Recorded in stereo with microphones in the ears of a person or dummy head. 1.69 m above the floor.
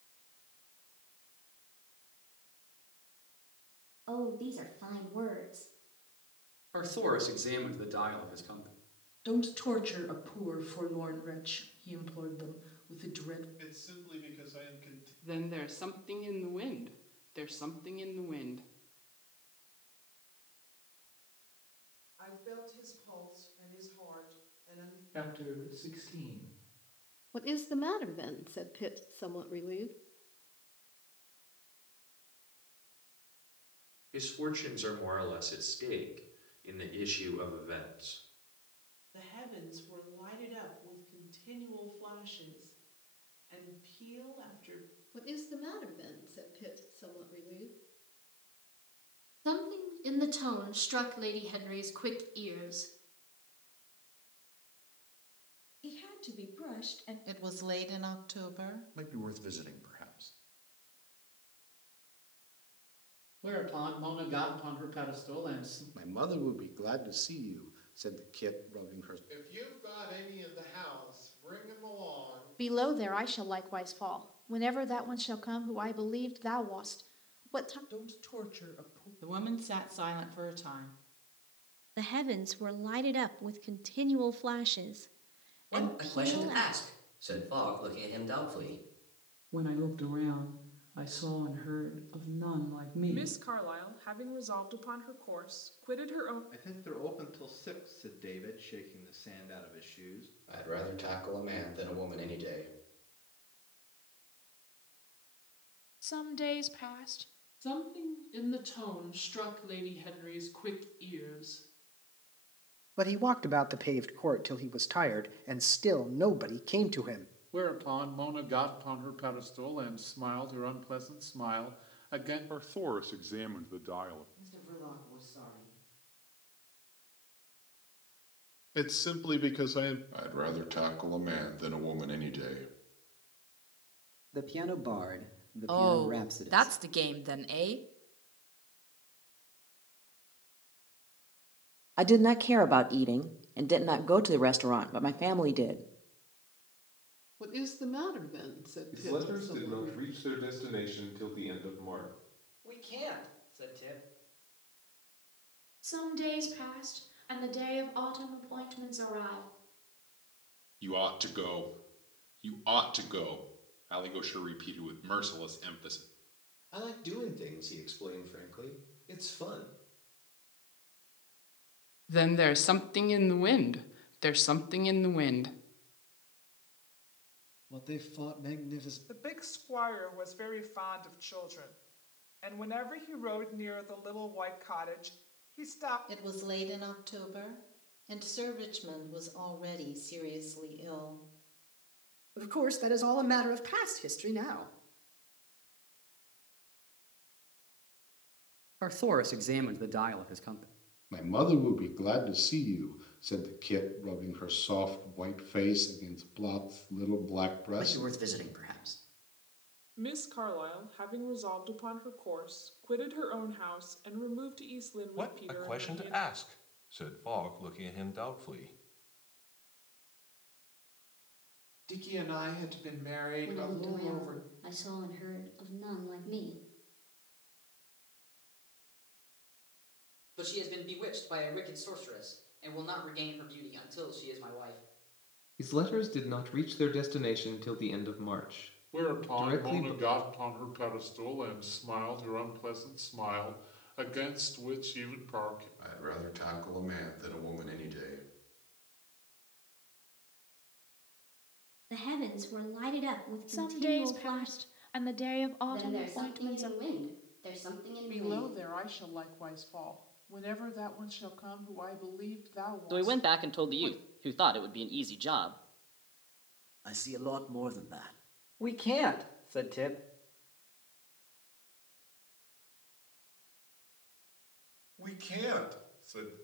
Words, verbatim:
Arthoras examined the dial of his compass. "Don't torture a poor, forlorn wretch," he implored them with a dread. "It's simply because I am cont-" "Then there's something in the wind. There's something in the wind." I felt his pulse and his heart, and un- Chapter sixteen. "What is the matter, then?" said Pitt, somewhat relieved. "His fortunes are more or less at stake in the issue of events." The heavens were lighted up with continual flashes, and peal after... "What is the matter, then?" said Pitt, somewhat relieved. Something in the tone struck Lady Henry's quick ears. "He had to be brushed, and..." "It was late in October." "Might be worth visiting, perhaps." Whereupon Mona got upon her pedestal and... "My mother will be glad to see you," said the kit, rubbing her... "If you've got any in the house, bring them along." "Below there I shall likewise fall, whenever that one shall come who I believed thou wast. What time..." "Don't torture a poor..." The woman sat silent for a time. The heavens were lighted up with continual flashes. "What a question to ask," said Fogg, looking at him doubtfully. When I looked around, I saw and heard of none like me. Miss Carlyle, having resolved upon her course, quitted her own... "I think they're open till six," said David, shaking the sand out of his shoes. "I'd rather tackle a man than a woman any day." Some days passed. Something in the tone struck Lady Henry's quick ears. But he walked about the paved court till he was tired, and still nobody came to him. Whereupon Mona got upon her pedestal and smiled her unpleasant smile. Again Arthoras examined the dial. Mister Verloc was sorry. "It's simply because I am..." "I'd rather tackle a man than a woman any day." The piano bard, the piano oh, rhapsodist. That's the game then, eh? "I did not care about eating, and did not go to the restaurant, but my family did." "What is the matter, then?" said Tip. "His letters did not reach their destination till the end of March." "We can't," said Tip. Some days passed, and the day of autumn appointments arrived. "You ought to go. You ought to go," Aligosha repeated with merciless emphasis. "I like doing things," he explained frankly. "It's fun." "Then there's something in the wind. There's something in the wind." "What they fought magnificent." The big squire was very fond of children, and whenever he rode near the little white cottage, he stopped. It was late in October, and Sir Richmond was already seriously ill. "Of course, that is all a matter of past history now." Arthoras examined the dial of his compass. "My mother will be glad to see you," said the kit, rubbing her soft white face against Blot's little black breast. "Might be worth visiting, perhaps." Miss Carlyle, having resolved upon her course, quitted her own house and removed to East Lynne with what Peter. "What a question to ask," said Fogg, looking at him doubtfully. "Dicky and I had been married when a little over..." "I saw and heard of none like me." "But she has been bewitched by a wicked sorceress, and will not regain her beauty until she is my wife." His letters did not reach their destination till the end of March. Whereupon Directly Mona got upon her pedestal and smiled her unpleasant smile, against which even Park... "I'd rather tackle a man than a woman any day." The heavens were lighted up with some days passed, and the day of autumn appointments of wind. There's something in the wind. Below there I shall likewise fall, whenever that one shall come who I believed thou wast. So he went back and told the youth, who thought it would be an easy job. "I see a lot more than that." "We can't," said Tip. "We can't," said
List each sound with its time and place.
4.1 s a woman speaking: 75° right (ahead or behind), 1.9 m
6.7 s a man speaking: 75° right (ahead or behind), 3 m
9.2 s a woman speaking: 5° left (ahead or behind), 3.5 m
13.6 s a man speaking: 5° right (ahead or behind), 7 m
15.2 s a woman speaking: 5° right (ahead or behind), 1.1 m
22.2 s a woman speaking: 70° right (ahead or behind), 7.5 m
25.1 s a man speaking: 10° right (ahead or behind), 2.5 m
27.3 s a woman speaking: 10° left (ahead or behind), 0.5 m
34.1 s a man speaking: 65° right (ahead or behind), 5 m
39.1 s a woman speaking: 45° right (ahead or behind), 5.5 m
45.1 s a woman speaking: 15° left (ahead or behind), 3 m
49.5 s a woman speaking: 70° right (ahead or behind), 2.5 m
55.8 s a woman speaking: 10° left (ahead or behind), 3 m
57.3 s a woman speaking: 60° right (ahead or behind), 1.2 m
59.0 s a man speaking: 45° right (ahead or behind), 1.0 m
63.4 s a man speaking: 50° right (ahead or behind), 3 m
66.0 s a man speaking: 85° right, 1.0 m
69.3 s a woman speaking: 20° right (ahead or behind), 7.5 m
72.6 s a woman speaking: centre (ahead or behind), 0.6 m
77.9 s a woman speaking: 15° left (ahead or behind), 1.5 m
79.2 s a woman speaking: 40° right (ahead or behind), 1.3 m
82.0 s a woman speaking: 60° right (ahead or behind), 0.5 m
85.7 s a man speaking: 75° right (ahead or behind), 5.5 m
89.5 s a woman speaking: 70° right (ahead or behind), 1.2 m
93.1 s a woman speaking: 75° right (ahead or behind), 1.2 m
96.5 s a man speaking: 20° left (ahead or behind), 2.5 m
100.5 s a man speaking: 35° right (ahead or behind), 6.5 m
106.0 s a woman speaking: 55° left (ahead or behind), 0.7 m
107.6 s a woman speaking: 15° left (ahead or behind), 3.5 m
113.0 s a man speaking: 20° right (ahead or behind), 0.5 m
117.5 s a man speaking: 30° right (ahead or behind), 0.7 m
122.5 s a man speaking: 10° right (ahead or behind), 0.6 m
124.4 s a man speaking: 45° right (ahead or behind), 7 m
128.8 s a man speaking: 25° left (ahead or behind), 0.7 m
130.1 s a man speaking: 40° right (ahead or behind), 1.7 m
134.3 s a man speaking: 30° right (ahead or behind), 0.8 m
135.7 s a woman speaking: 75° right (ahead or behind), 0.6 m
142.0 s a woman speaking: 15° right (ahead or behind), 0.5 m
147.4 s a woman speaking: 5° right (ahead or behind), 1.1 m
148.9 s a man speaking: 20° right (ahead or behind), 2.5 m
152.6 s a man speaking: 25° right (ahead or behind), 5 m
155.8 s a woman speaking: 50° right (ahead or behind), 6.5 m
160.8 s a man speaking: 30° right (ahead or behind), 1.5 m
166.7 s a man speaking: 15° left (ahead or behind), 4.5 m
172.1 s a woman speaking: 55° left (ahead or behind), 0.6 m
177.7 s a man speaking: 25° left (ahead or behind), 1.3 m
179.1 s a woman speaking: 15° left (ahead or behind), 0.8 m
186.1 s a woman speaking: 45° right (ahead or behind), 2.5 m
192.4 s a man speaking: 45° right (ahead or behind), 1.0 m
198.8 s a man speaking: 45° right (ahead or behind), 0.5 m
201.1 s a man speaking: 25° left (ahead or behind), 1.6 m
207.8 s a man speaking: 85° right, 2 m
210.0 s a woman speaking: 30° right (ahead or behind), 0.9 m
215.2 s a man speaking: 5° left (ahead or behind), 1.0 m
221.9 s a woman speaking: 15° right (ahead or behind), 4 m
223.4 s a woman speaking: 30° right (ahead or behind), 4 m
230.4 s a man speaking: 25° right (ahead or behind), 5.5 m
235.6 s a man speaking: 40° left (ahead or behind), 0.9 m
238.9 s a man speaking: 5° right (ahead or behind), 2 m
245.8 s a man speaking: 80° right, 5 m
251.9 s a woman speaking: 50° right (ahead or behind), 3 m
253.5 s a woman speaking: 10° left (ahead or behind), 0.6 m
255.7 s a woman speaking: 25° right (ahead or behind), 2 m
258.1 s a woman speaking: 20° left (ahead or behind), 0.8 m
262.9 s a man speaking: 30° right (ahead or behind), 0.6 m
266.9 s a man speaking: 10° right (ahead or behind), 0.6 m
268.6 s a man speaking: 10° left (ahead or behind), 0.6 m
275.0 s a man speaking: 85° right, 3 m